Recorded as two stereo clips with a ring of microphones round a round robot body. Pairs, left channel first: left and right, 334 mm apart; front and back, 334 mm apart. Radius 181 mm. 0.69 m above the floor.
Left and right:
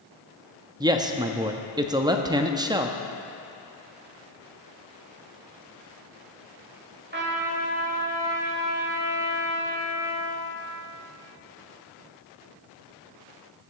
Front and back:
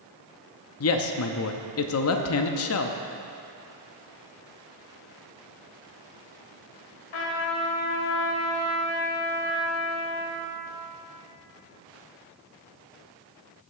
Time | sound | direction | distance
0.8 | a man speaking | 15° right | 0.6 m
7.1 | a trumpet | 30° right | 1.7 m